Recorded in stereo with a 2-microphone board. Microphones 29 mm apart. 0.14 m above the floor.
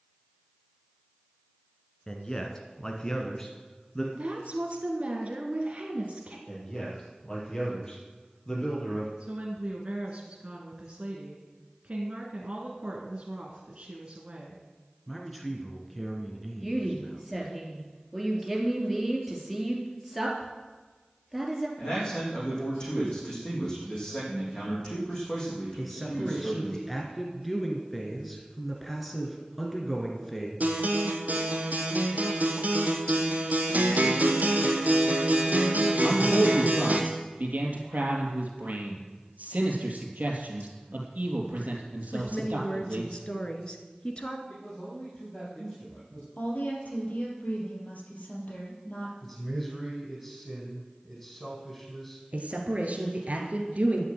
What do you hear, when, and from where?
2.1 s a man speaking: 20° left (ahead or behind), 1.8 m
4.2 s a woman speaking: 50° right (ahead or behind), 1.9 m
6.5 s a man speaking: 30° left (ahead or behind), 4.5 m
9.2 s a woman speaking: 40° right (ahead or behind), 1.9 m
15.1 s a man speaking: centre (ahead or behind), 2.0 m
16.6 s a woman speaking: 5° right (ahead or behind), 3 m
21.8 s a man speaking: 30° left (ahead or behind), 5.5 m
25.8 s a man speaking: centre (ahead or behind), 2 m
30.6 s a guitar: 70° right (ahead or behind), 1.5 m
36.0 s a man speaking: 70° right (ahead or behind), 3 m
42.1 s a woman speaking: 35° left (ahead or behind), 1.6 m
44.5 s a man speaking: 20° left (ahead or behind), 6 m
46.4 s a woman speaking: 70° left (ahead or behind), 4 m
49.2 s a man speaking: 5° left (ahead or behind), 4.5 m
52.3 s a man speaking: 55° right (ahead or behind), 2 m